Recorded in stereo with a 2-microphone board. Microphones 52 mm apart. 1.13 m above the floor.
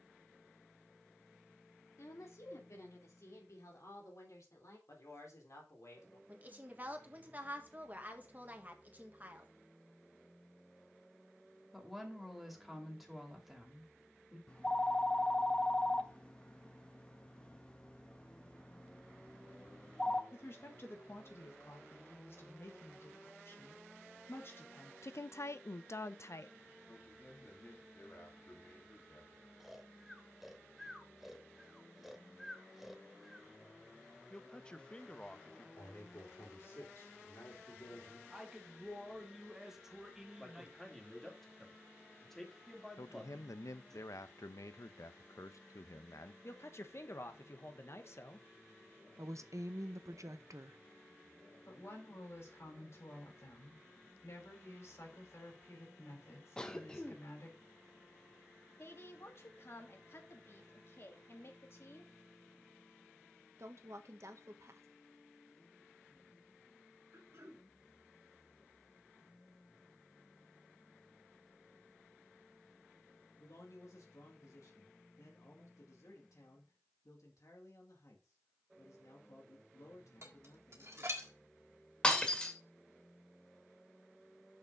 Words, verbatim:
Now, unless you have been under the sea and beheld all the wonders that life. But yours is not the way to go. When itching developed, went to the hospital where I was told I had itching piles. But one rule is common to all of them. With respect to the quantity of coffee used in making a decoction, much depends. Chicken tight and dog tight. You'll cut your finger off if you... On April twenty-sixth, the night began. I could roar you as twere any My night. companion made up to him. Taking him by the button. To him the nymph thereafter made her death a curse to him, and... You'll cut your finger off if you hold the knife so. I was aiming the projector. But one rule is common to all of them. Never use psychotherapeutic methods in the schematic. Lady, won't you come and cut the beef and cake and make the tea? Don't walk in doubtful paths. Boulogne was a strong position, then almost a deserted town, built entirely on the heights. What is now called the Lower Town did not then exist.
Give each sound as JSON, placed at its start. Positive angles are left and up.
{"t": 2.0, "sound": "a woman speaking", "side_deg": 60, "distance_m": 2.5}
{"t": 4.9, "sound": "a man speaking", "side_deg": 85, "distance_m": 3.5}
{"t": 6.3, "sound": "a woman speaking", "side_deg": -35, "distance_m": 1.5}
{"t": 11.7, "sound": "a woman speaking", "side_deg": 0, "distance_m": 2.0}
{"t": 14.5, "sound": "a phone ringing", "side_deg": 20, "distance_m": 0.9}
{"t": 20.3, "sound": "a woman speaking", "side_deg": 50, "distance_m": 1.7}
{"t": 25.0, "sound": "a woman speaking", "side_deg": 60, "distance_m": 0.5}
{"t": 26.9, "sound": "a man speaking", "side_deg": 40, "distance_m": 3.0}
{"t": 29.6, "sound": "snoring", "side_deg": 0, "distance_m": 1.0}
{"t": 34.3, "sound": "a man speaking", "side_deg": 20, "distance_m": 0.8}
{"t": 35.8, "sound": "a man speaking", "side_deg": 55, "distance_m": 3.0}
{"t": 38.3, "sound": "a man speaking", "side_deg": -5, "distance_m": 1.6}
{"t": 40.4, "sound": "a man speaking", "side_deg": 5, "distance_m": 1.9}
{"t": 43.0, "sound": "a man speaking", "side_deg": 85, "distance_m": 0.6}
{"t": 46.4, "sound": "a man speaking", "side_deg": 55, "distance_m": 1.0}
{"t": 49.2, "sound": "a woman speaking", "side_deg": -85, "distance_m": 0.5}
{"t": 51.6, "sound": "a woman speaking", "side_deg": 60, "distance_m": 3.5}
{"t": 56.6, "sound": "a cough", "side_deg": 15, "distance_m": 1.1}
{"t": 58.8, "sound": "a woman speaking", "side_deg": 55, "distance_m": 1.7}
{"t": 63.6, "sound": "a woman speaking", "side_deg": -65, "distance_m": 1.1}
{"t": 67.1, "sound": "throat clearing", "side_deg": -65, "distance_m": 2.0}
{"t": 73.4, "sound": "a man speaking", "side_deg": 80, "distance_m": 1.9}
{"t": 80.2, "sound": "dishes clattering", "side_deg": -60, "distance_m": 1.8}
{"t": 82.0, "sound": "breaking glass", "side_deg": 20, "distance_m": 1.9}